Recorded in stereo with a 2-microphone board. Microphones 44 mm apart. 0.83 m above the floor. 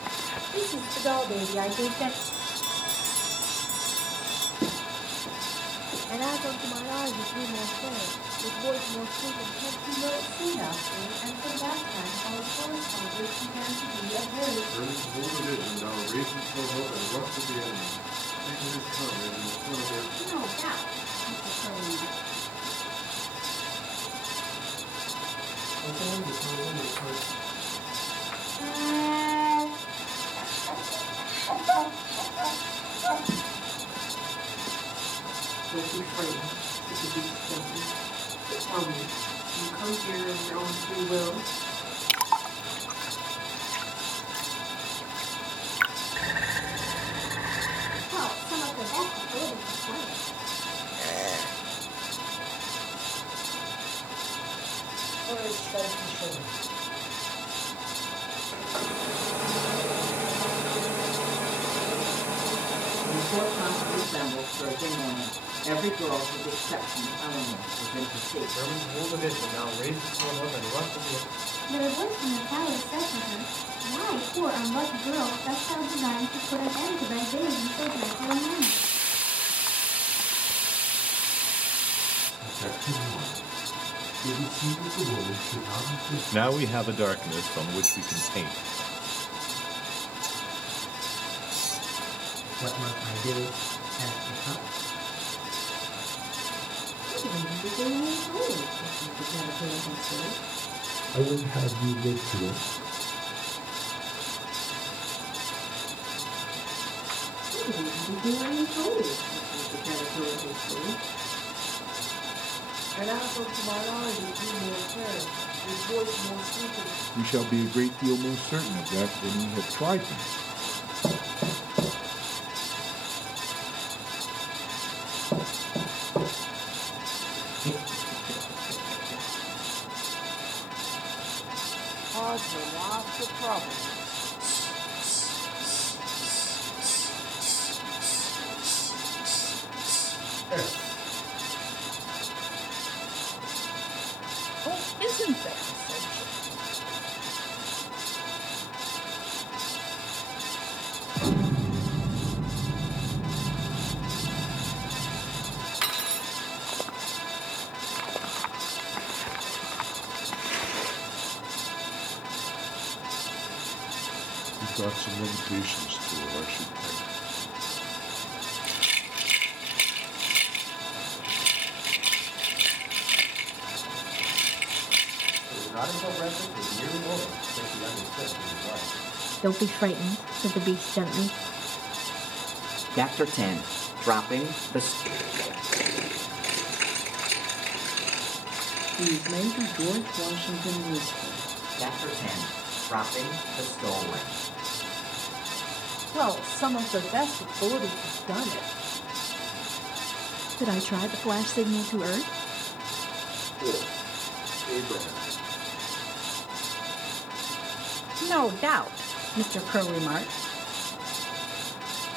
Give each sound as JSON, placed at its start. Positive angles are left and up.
{"t": 0.5, "sound": "a woman speaking", "side_deg": -65, "distance_m": 2.5}
{"t": 2.2, "sound": "a bell", "side_deg": -65, "distance_m": 2.0}
{"t": 4.6, "sound": "footsteps", "side_deg": -45, "distance_m": 9.0}
{"t": 6.1, "sound": "a woman speaking", "side_deg": -25, "distance_m": 1.2}
{"t": 9.9, "sound": "a woman speaking", "side_deg": -85, "distance_m": 6.5}
{"t": 14.7, "sound": "a man speaking", "side_deg": -60, "distance_m": 9.0}
{"t": 20.2, "sound": "a woman speaking", "side_deg": -70, "distance_m": 7.0}
{"t": 25.8, "sound": "keys jangling", "side_deg": -90, "distance_m": 3.5}
{"t": 28.6, "sound": "a shout", "side_deg": -25, "distance_m": 5.0}
{"t": 33.3, "sound": "footsteps", "side_deg": -65, "distance_m": 3.5}
{"t": 35.7, "sound": "a woman speaking", "side_deg": -45, "distance_m": 7.0}
{"t": 42.1, "sound": "a splash", "side_deg": 30, "distance_m": 0.6}
{"t": 46.2, "sound": "a bird", "side_deg": -70, "distance_m": 3.0}
{"t": 48.1, "sound": "a woman speaking", "side_deg": -50, "distance_m": 9.0}
{"t": 51.0, "sound": "a squeak", "side_deg": -20, "distance_m": 0.6}
{"t": 55.3, "sound": "a man speaking", "side_deg": -20, "distance_m": 4.5}
{"t": 58.5, "sound": "a hair dryer", "side_deg": -75, "distance_m": 2.5}
{"t": 63.0, "sound": "a woman speaking", "side_deg": -50, "distance_m": 9.0}
{"t": 68.5, "sound": "a man speaking", "side_deg": -55, "distance_m": 3.5}
{"t": 70.2, "sound": "sawing", "side_deg": -60, "distance_m": 5.0}
{"t": 71.7, "sound": "a woman speaking", "side_deg": -80, "distance_m": 6.5}
{"t": 78.6, "sound": "frying", "side_deg": -35, "distance_m": 0.7}
{"t": 82.4, "sound": "a man speaking", "side_deg": -10, "distance_m": 4.5}
{"t": 86.3, "sound": "a man speaking", "side_deg": -15, "distance_m": 0.7}
{"t": 87.8, "sound": "a squeak", "side_deg": -15, "distance_m": 0.6}
{"t": 92.6, "sound": "a man speaking", "side_deg": -10, "distance_m": 4.5}
{"t": 97.1, "sound": "a woman speaking", "side_deg": -5, "distance_m": 7.5}
{"t": 101.1, "sound": "a man speaking", "side_deg": -20, "distance_m": 2.5}
{"t": 107.5, "sound": "a woman speaking", "side_deg": -55, "distance_m": 8.5}
{"t": 113.0, "sound": "a woman speaking", "side_deg": -75, "distance_m": 4.0}
{"t": 117.2, "sound": "a man speaking", "side_deg": -50, "distance_m": 0.8}
{"t": 121.0, "sound": "knocking", "side_deg": -80, "distance_m": 2.5}
{"t": 127.3, "sound": "laughter", "side_deg": -10, "distance_m": 8.5}
{"t": 132.1, "sound": "a woman speaking", "side_deg": -55, "distance_m": 1.4}
{"t": 134.1, "sound": "a hiss", "side_deg": -20, "distance_m": 8.5}
{"t": 140.5, "sound": "a man speaking", "side_deg": -30, "distance_m": 5.5}
{"t": 144.7, "sound": "a woman speaking", "side_deg": 45, "distance_m": 0.7}
{"t": 151.2, "sound": "an explosion", "side_deg": -70, "distance_m": 0.8}
{"t": 155.8, "sound": "cutlery clinking", "side_deg": -15, "distance_m": 1.1}
{"t": 160.3, "sound": "crumpling", "side_deg": -35, "distance_m": 4.5}
{"t": 164.6, "sound": "a man speaking", "side_deg": -25, "distance_m": 1.0}
{"t": 168.6, "sound": "a rattle", "side_deg": -40, "distance_m": 1.6}
{"t": 175.5, "sound": "a man speaking", "side_deg": -50, "distance_m": 2.0}
{"t": 179.4, "sound": "a woman speaking", "side_deg": -30, "distance_m": 0.6}
{"t": 183.0, "sound": "a man speaking", "side_deg": -40, "distance_m": 1.6}
{"t": 185.1, "sound": "crushing", "side_deg": -80, "distance_m": 8.0}
{"t": 189.0, "sound": "a woman speaking", "side_deg": -20, "distance_m": 1.2}
{"t": 191.8, "sound": "a man speaking", "side_deg": -50, "distance_m": 5.5}
{"t": 196.1, "sound": "a woman speaking", "side_deg": -60, "distance_m": 1.7}
{"t": 200.6, "sound": "a woman speaking", "side_deg": 20, "distance_m": 0.6}
{"t": 203.6, "sound": "a man speaking", "side_deg": -40, "distance_m": 10.0}
{"t": 208.2, "sound": "a woman speaking", "side_deg": -50, "distance_m": 1.0}